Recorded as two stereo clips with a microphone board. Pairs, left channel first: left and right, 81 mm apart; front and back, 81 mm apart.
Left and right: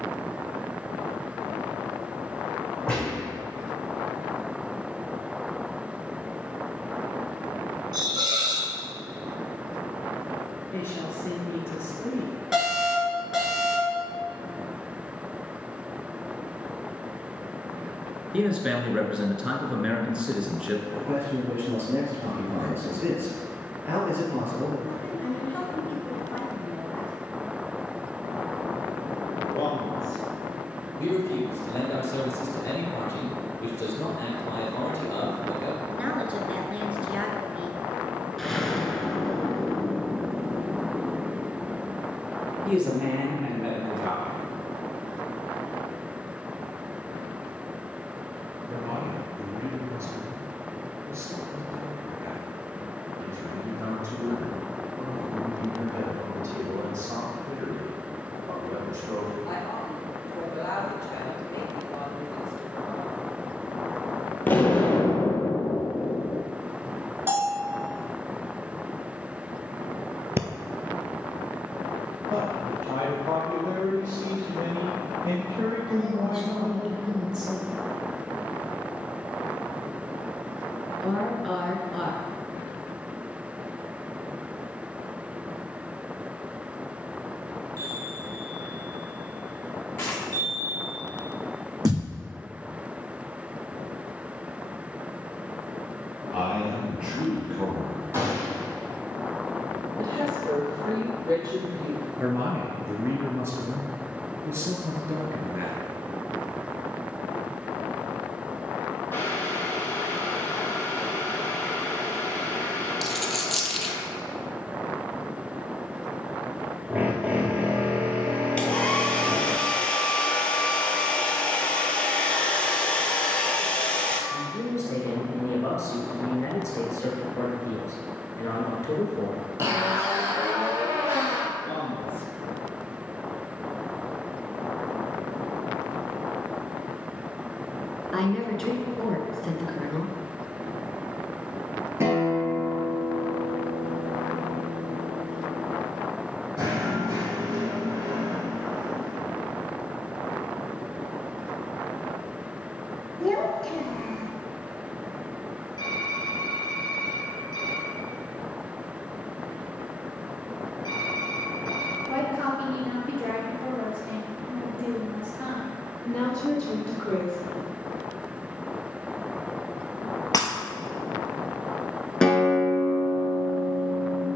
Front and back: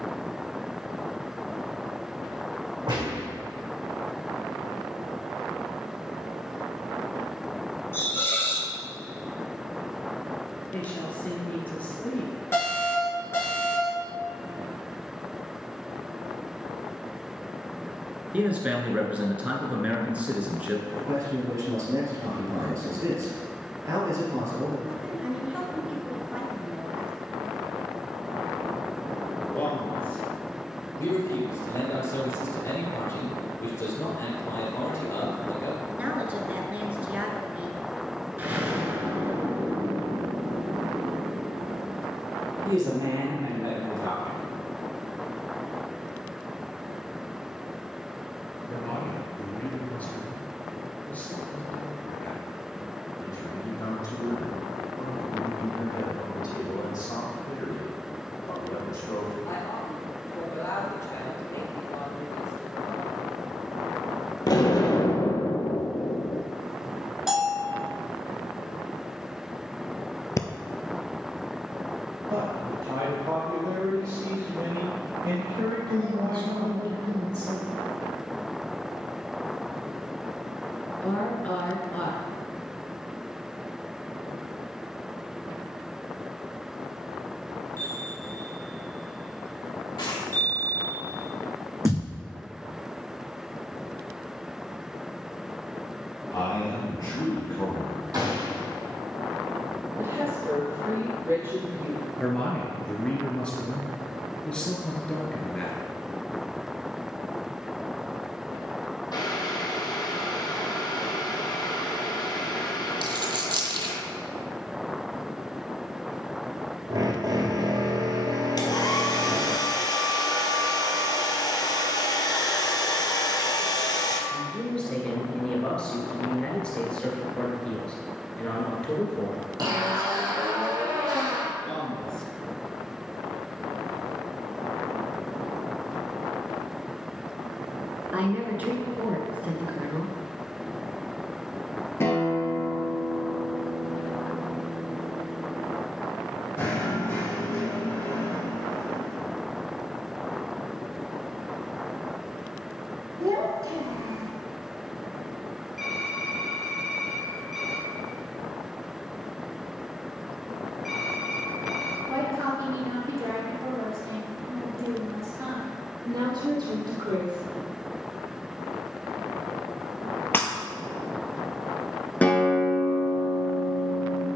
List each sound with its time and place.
2.9 s a gunshot: 165° left, 3.5 m
7.9 s a hiss: 60° right, 1.3 m
10.7 s a woman speaking: 55° left, 1.7 m
12.5 s an alarm: 10° right, 2.5 m
18.3 s a man speaking: 145° right, 1.1 m
20.9 s a man speaking: 145° right, 2 m
24.9 s a woman speaking: 120° left, 1.5 m
29.4 s a man speaking: 50° left, 2 m
31.0 s a man speaking: 35° left, 2 m
35.9 s a woman speaking: 140° right, 1.2 m
38.4 s an explosion: 170° left, 0.9 m
42.6 s a man speaking: 160° right, 2.5 m
48.7 s a man speaking: 55° right, 1.9 m
53.2 s a man speaking: 40° right, 3.5 m
59.5 s a woman speaking: 45° left, 1.9 m
64.5 s an explosion: 25° left, 1.1 m
67.3 s a bell: 100° right, 1.1 m
70.4 s breathing: 35° right, 0.6 m
72.3 s a man speaking: 145° right, 3.5 m
75.9 s a woman speaking: 170° right, 2.5 m
81.0 s a woman speaking: straight ahead, 1.7 m
87.8 s a chime: 60° right, 3 m
90.0 s a dropped coin: 25° left, 2.0 m
91.8 s a thud: 130° right, 2 m
96.3 s a man speaking: 15° right, 2.5 m
98.1 s a gunshot: 145° right, 2.5 m
100.0 s a woman speaking: 125° right, 3 m
102.2 s a man speaking: 65° right, 1.4 m
109.1 s boiling: 30° left, 1.4 m
113.0 s a dropped coin: straight behind, 0.9 m
116.9 s a drill: 160° right, 1.0 m
118.6 s a hair dryer: 20° left, 0.9 m
124.3 s a man speaking: 70° left, 1.9 m
129.6 s a zipper: 145° right, 3 m
131.6 s a man speaking: 70° left, 1.4 m
138.1 s a woman speaking: 165° left, 1.2 m
142.0 s a guitar: 45° right, 2.0 m
146.6 s knocking: 55° right, 3.5 m
153.2 s a child speaking: 170° left, 1.5 m
155.8 s typing on a keyboard: 95° left, 1.5 m
162.1 s a woman speaking: 150° right, 2.5 m
166.0 s a woman speaking: 165° left, 3 m
170.3 s breaking glass: 60° left, 1.0 m
172.2 s a guitar: 25° left, 1.0 m